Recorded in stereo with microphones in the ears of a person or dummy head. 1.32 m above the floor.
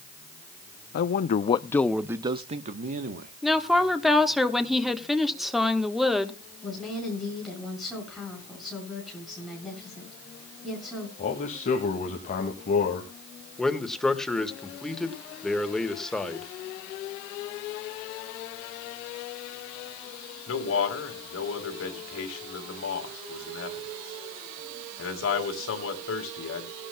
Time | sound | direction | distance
0.9 | a man speaking | 60° left (ahead or behind) | 0.7 m
3.4 | a woman speaking | centre (ahead or behind) | 1.2 m
6.6 | a woman speaking | centre (ahead or behind) | 6.5 m
11.2 | a man speaking | 45° left (ahead or behind) | 1.9 m
13.6 | a man speaking | 5° left (ahead or behind) | 1.4 m
20.5 | a man speaking | 85° left | 3 m